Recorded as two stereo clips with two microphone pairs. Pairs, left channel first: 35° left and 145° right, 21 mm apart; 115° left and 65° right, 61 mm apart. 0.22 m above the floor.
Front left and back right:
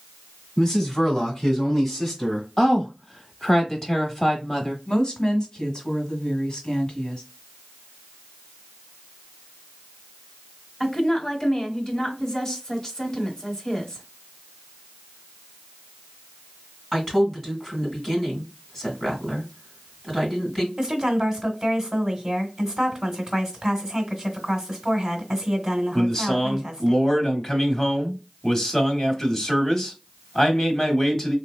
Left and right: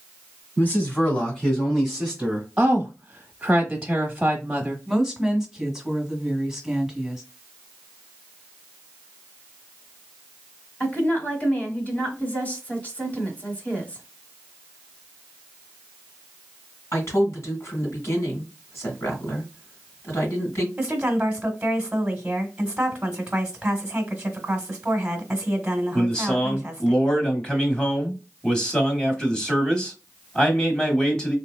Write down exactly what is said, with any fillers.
Missus Verloc, his only sister. Oh, cried the terrified mother. Most men's kids were of the very scantiest. I could not like a man who did not possess such sentiments as his. I told the Duke from the beginning, said Rattler, that I didn't think... Mister Dunbar spoke very slowly here, and stopped once or twice to pass his handkerchief across his forehead, as he had done in the hotel. When the song, Lord, I'm Coming Home, was sung after the service, I made my way to the...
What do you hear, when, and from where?
0.6 s a man speaking: 110° left, 1.8 m; by 2.5 s 65° right, 1.6 m
2.6 s a woman speaking: 10° right, 1.0 m
4.9 s a woman speaking: 10° left, 1.2 m
10.8 s a woman speaking: 75° left, 1.3 m
16.9 s a woman speaking: 120° left, 2 m
20.8 s a woman speaking: 125° right, 1.2 m
25.9 s a man speaking: 55° left, 1.1 m